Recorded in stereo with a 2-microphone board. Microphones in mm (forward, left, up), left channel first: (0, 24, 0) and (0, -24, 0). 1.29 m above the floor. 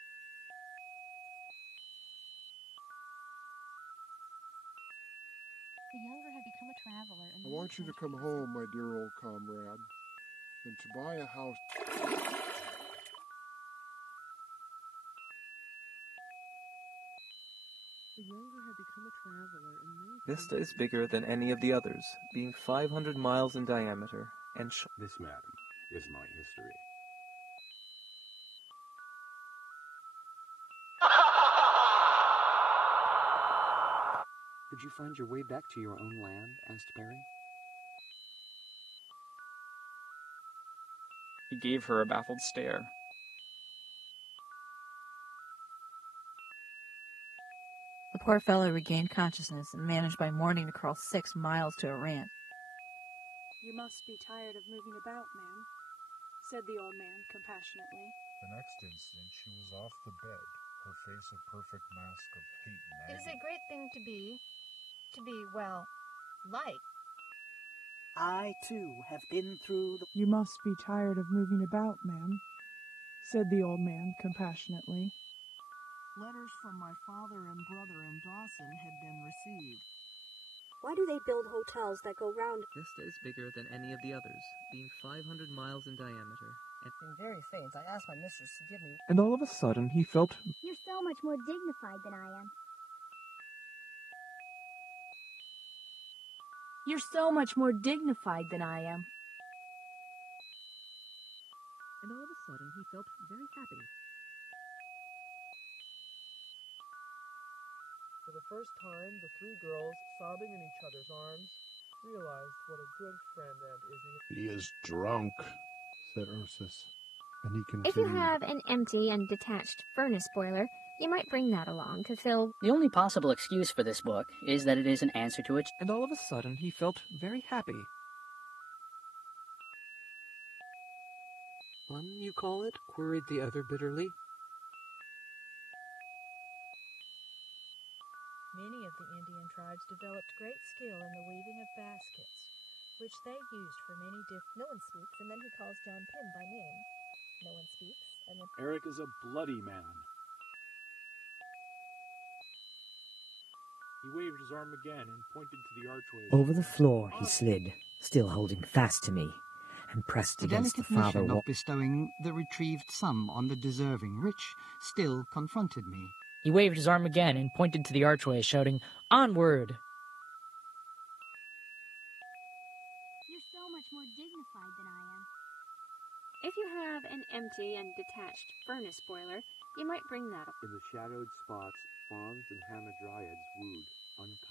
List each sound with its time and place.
5.9 s a woman speaking: 25° right (ahead or behind)
7.4 s a man speaking: 30° left (ahead or behind)
11.7 s a splash: 40° left (ahead or behind)
18.2 s a woman speaking: 85° left
20.3 s a man speaking: 85° right
25.0 s a man speaking: 60° left (ahead or behind)
31.0 s laughter: 30° right (ahead or behind)
34.7 s a man speaking: 20° right (ahead or behind)
41.5 s a man speaking: 15° left (ahead or behind)
48.1 s a woman speaking: 65° left (ahead or behind)
53.6 s a woman speaking: 45° right (ahead or behind)
58.4 s a man speaking: 85° left
63.1 s a woman speaking: 10° right (ahead or behind)
68.2 s a man speaking: 75° left (ahead or behind)
70.2 s a woman speaking: 50° left (ahead or behind)
76.2 s a woman speaking: 40° left (ahead or behind)
80.8 s a woman speaking: 60° right (ahead or behind)
82.8 s a man speaking: 15° left (ahead or behind)
87.0 s a man speaking: 90° left
89.1 s a man speaking: 50° left (ahead or behind)
90.6 s a woman speaking: 45° left (ahead or behind)
96.9 s a woman speaking: 35° right (ahead or behind)
102.0 s a man speaking: centre (ahead or behind)
108.3 s a woman speaking: 10° right (ahead or behind)
114.3 s a man speaking: 10° left (ahead or behind)
117.8 s a woman speaking: 70° left (ahead or behind)
122.6 s a man speaking: 10° left (ahead or behind)
125.8 s a man speaking: 30° left (ahead or behind)
131.9 s a woman speaking: 40° left (ahead or behind)
138.5 s a woman speaking: 20° left (ahead or behind)
144.6 s a woman speaking: 75° right (ahead or behind)
148.6 s a man speaking: 25° right (ahead or behind)
154.0 s a man speaking: 45° left (ahead or behind)
156.3 s a man speaking: 45° left (ahead or behind)
160.4 s a man speaking: 5° left (ahead or behind)
166.4 s a man speaking: 10° left (ahead or behind)
173.3 s a woman speaking: 20° right (ahead or behind)
176.4 s a woman speaking: 45° left (ahead or behind)
180.6 s a man speaking: 55° left (ahead or behind)